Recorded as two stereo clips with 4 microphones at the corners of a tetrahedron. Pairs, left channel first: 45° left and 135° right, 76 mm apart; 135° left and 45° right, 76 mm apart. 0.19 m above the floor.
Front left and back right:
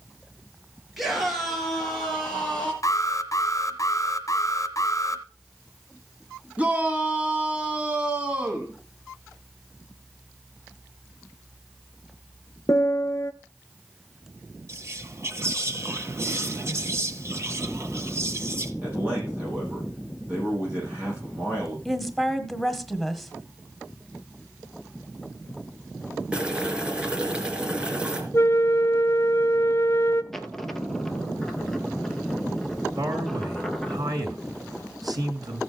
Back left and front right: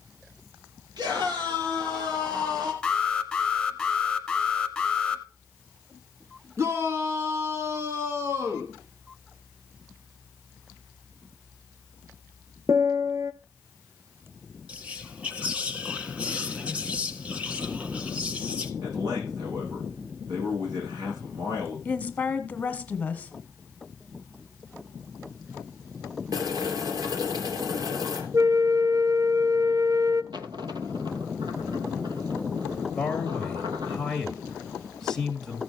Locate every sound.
1.0 s a scream: 50° right, 4 m; by 2.7 s 30° right, 6 m
2.8 s an alarm: 55° left, 1.1 m
6.6 s a shout: 75° right, 2 m
12.7 s a piano: straight ahead, 0.7 m
14.7 s whispering: 110° right, 1.6 m
18.8 s a man speaking: 70° right, 8 m
21.9 s a woman speaking: 135° left, 1.3 m
26.3 s boiling: 60° right, 3 m
28.3 s a flute: 5° right, 0.5 m
30.3 s a dropped coin: 40° right, 0.9 m
33.0 s a man speaking: 140° right, 2 m